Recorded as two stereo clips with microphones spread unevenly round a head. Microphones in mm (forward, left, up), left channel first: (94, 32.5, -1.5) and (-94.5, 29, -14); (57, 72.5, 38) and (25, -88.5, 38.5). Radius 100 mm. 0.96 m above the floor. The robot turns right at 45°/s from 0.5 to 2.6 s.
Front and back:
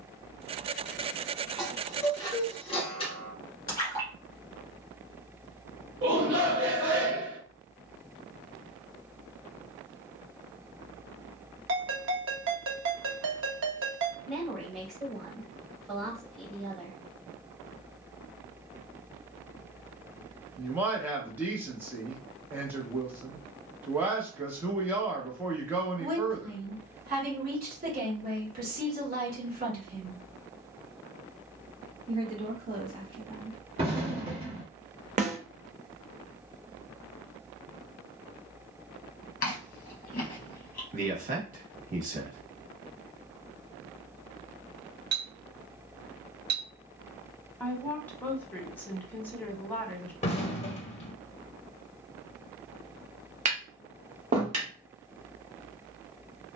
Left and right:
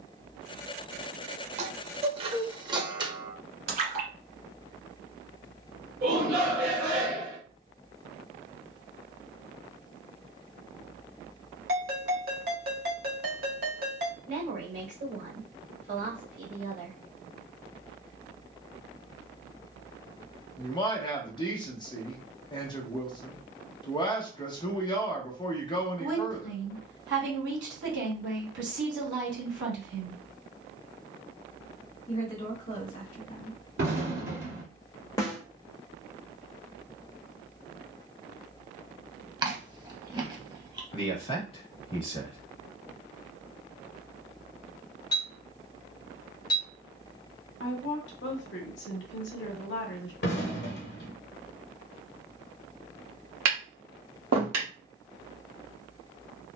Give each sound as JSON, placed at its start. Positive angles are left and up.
{"t": 1.6, "sound": "a chime", "azimuth_deg": -100, "distance_m": 0.8}
{"t": 3.7, "sound": "a splash", "azimuth_deg": -70, "distance_m": 1.5}
{"t": 6.0, "sound": "a shout", "azimuth_deg": -140, "distance_m": 1.1}
{"t": 11.7, "sound": "a ringtone", "azimuth_deg": -145, "distance_m": 0.8}
{"t": 14.3, "sound": "a woman speaking", "azimuth_deg": -90, "distance_m": 1.5}
{"t": 20.6, "sound": "a man speaking", "azimuth_deg": 115, "distance_m": 0.8}
{"t": 26.0, "sound": "a woman speaking", "azimuth_deg": -125, "distance_m": 1.8}
{"t": 32.1, "sound": "a woman speaking", "azimuth_deg": 130, "distance_m": 1.4}
{"t": 33.8, "sound": "an explosion", "azimuth_deg": -115, "distance_m": 1.4}
{"t": 35.2, "sound": "a snare drum", "azimuth_deg": 145, "distance_m": 0.8}
{"t": 39.4, "sound": "chewing", "azimuth_deg": -40, "distance_m": 0.9}
{"t": 40.9, "sound": "a man speaking", "azimuth_deg": 135, "distance_m": 1.4}
{"t": 45.1, "sound": "a clink", "azimuth_deg": 145, "distance_m": 1.1}
{"t": 47.6, "sound": "a woman speaking", "azimuth_deg": 85, "distance_m": 1.0}
{"t": 50.2, "sound": "an explosion", "azimuth_deg": 60, "distance_m": 0.8}
{"t": 53.5, "sound": "tapping", "azimuth_deg": -120, "distance_m": 1.0}